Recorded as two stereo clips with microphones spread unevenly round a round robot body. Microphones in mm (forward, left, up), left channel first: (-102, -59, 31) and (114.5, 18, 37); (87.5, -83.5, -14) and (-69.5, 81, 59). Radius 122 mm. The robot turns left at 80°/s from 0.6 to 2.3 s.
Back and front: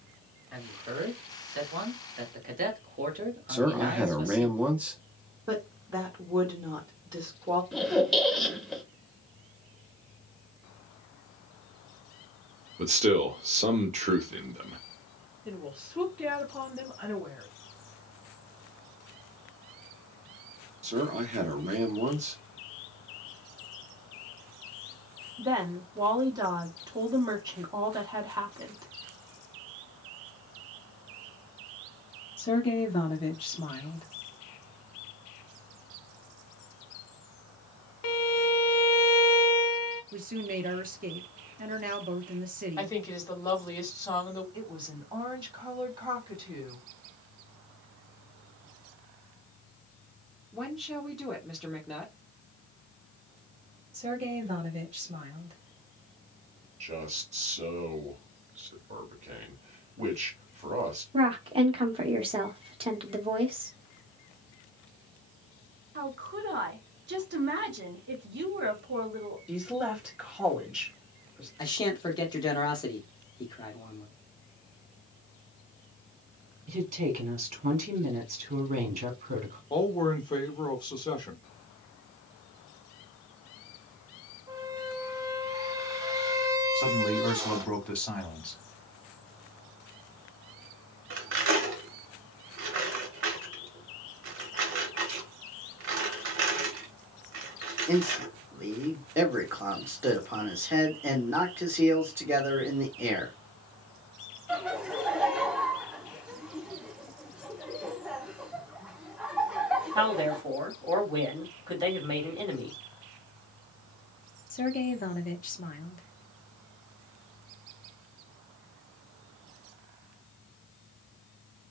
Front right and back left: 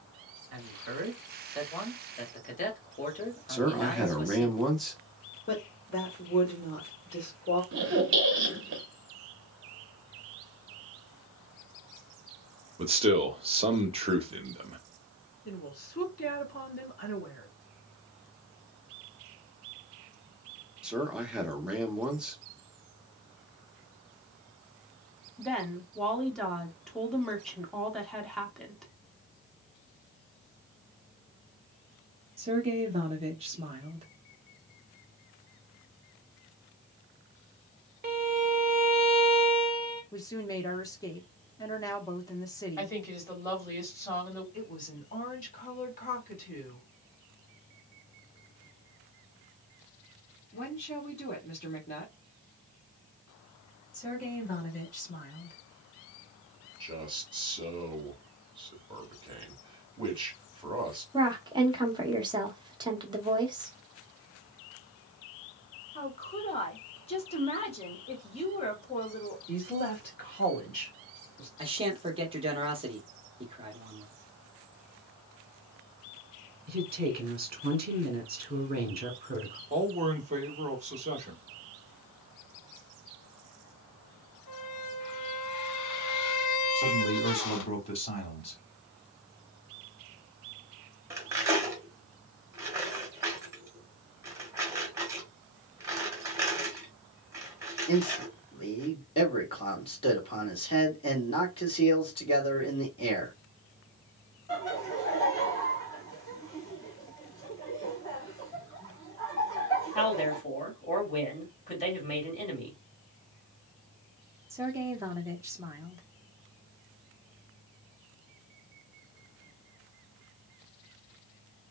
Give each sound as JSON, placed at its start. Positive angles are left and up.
{"t": 0.5, "sound": "a man speaking", "azimuth_deg": 110, "distance_m": 1.2}
{"t": 3.5, "sound": "a man speaking", "azimuth_deg": -55, "distance_m": 0.8}
{"t": 5.5, "sound": "a woman speaking", "azimuth_deg": -45, "distance_m": 1.4}
{"t": 7.7, "sound": "a squeak", "azimuth_deg": 115, "distance_m": 0.7}
{"t": 12.8, "sound": "a man speaking", "azimuth_deg": 60, "distance_m": 0.8}
{"t": 15.4, "sound": "a woman speaking", "azimuth_deg": -65, "distance_m": 1.6}
{"t": 20.8, "sound": "a man speaking", "azimuth_deg": 15, "distance_m": 0.7}
{"t": 25.4, "sound": "a woman speaking", "azimuth_deg": -25, "distance_m": 1.0}
{"t": 32.4, "sound": "a woman speaking", "azimuth_deg": -155, "distance_m": 0.8}
{"t": 38.0, "sound": "a violin", "azimuth_deg": -170, "distance_m": 0.8}
{"t": 40.1, "sound": "a woman speaking", "azimuth_deg": -10, "distance_m": 0.8}
{"t": 42.8, "sound": "a woman speaking", "azimuth_deg": -95, "distance_m": 1.7}
{"t": 44.5, "sound": "a woman speaking", "azimuth_deg": -45, "distance_m": 1.7}
{"t": 50.5, "sound": "a woman speaking", "azimuth_deg": -70, "distance_m": 1.2}
{"t": 53.9, "sound": "a woman speaking", "azimuth_deg": -35, "distance_m": 1.7}
{"t": 56.8, "sound": "a man speaking", "azimuth_deg": 50, "distance_m": 1.2}
{"t": 61.1, "sound": "a woman speaking", "azimuth_deg": 45, "distance_m": 0.8}
{"t": 66.0, "sound": "a woman speaking", "azimuth_deg": -10, "distance_m": 1.0}
{"t": 69.5, "sound": "a woman speaking", "azimuth_deg": -65, "distance_m": 1.5}
{"t": 71.6, "sound": "a man speaking", "azimuth_deg": -150, "distance_m": 1.0}
{"t": 76.7, "sound": "a woman speaking", "azimuth_deg": 60, "distance_m": 1.1}
{"t": 79.7, "sound": "a man speaking", "azimuth_deg": -170, "distance_m": 1.0}
{"t": 84.5, "sound": "a squeak", "azimuth_deg": -50, "distance_m": 0.5}
{"t": 86.8, "sound": "a man speaking", "azimuth_deg": -80, "distance_m": 1.6}
{"t": 91.1, "sound": "cutlery clinking", "azimuth_deg": 50, "distance_m": 0.9}
{"t": 97.9, "sound": "a man speaking", "azimuth_deg": -55, "distance_m": 1.4}
{"t": 104.5, "sound": "laughter", "azimuth_deg": -65, "distance_m": 1.4}
{"t": 110.0, "sound": "a man speaking", "azimuth_deg": -45, "distance_m": 1.8}
{"t": 114.5, "sound": "a woman speaking", "azimuth_deg": -130, "distance_m": 0.8}